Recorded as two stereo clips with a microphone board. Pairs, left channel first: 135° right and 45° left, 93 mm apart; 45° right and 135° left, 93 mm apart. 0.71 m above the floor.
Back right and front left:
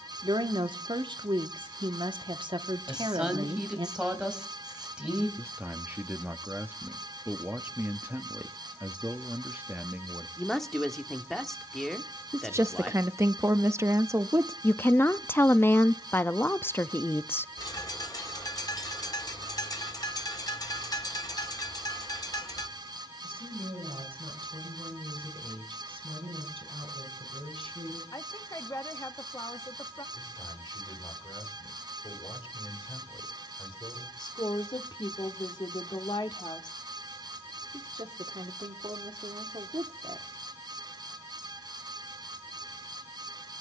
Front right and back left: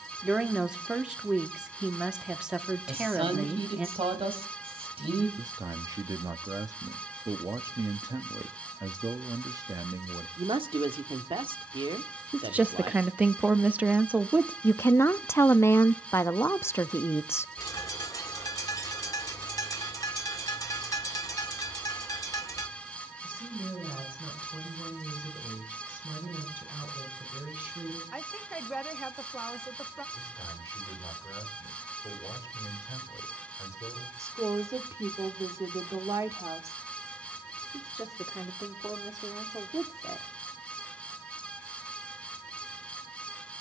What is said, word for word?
During those first weeks, he must have suffered A terribly. sun-heated sawdust steam. This time she did not grasp me, but watched me intently, as though understanding what... You must do as you think best, dear. It's just the kind of thing poor Mister Ansel would. You cannot tell a man by the lobster he eats. I think I'd rather have the flowers at the front. This time she did not grasp me, but watched me intently, as though... Scores of people visited the lighthouse. It's just the kind of thing poor Mister Ansel would say.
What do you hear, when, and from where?
0.2 s a woman speaking: 55° left, 1.5 m
2.9 s a woman speaking: 125° left, 3.5 m
5.4 s a man speaking: 105° left, 0.9 m
10.4 s a man speaking: 140° left, 1.4 m
12.3 s a woman speaking: 75° left, 0.6 m
14.6 s a woman speaking: 85° right, 0.5 m
17.6 s a bird: 90° right, 2 m
23.2 s a woman speaking: 65° left, 6 m
28.1 s a woman speaking: 125° right, 1.3 m
30.1 s a man speaking: 100° right, 4.5 m
34.2 s a woman speaking: 170° right, 1.9 m
37.7 s a woman speaking: 55° left, 1.4 m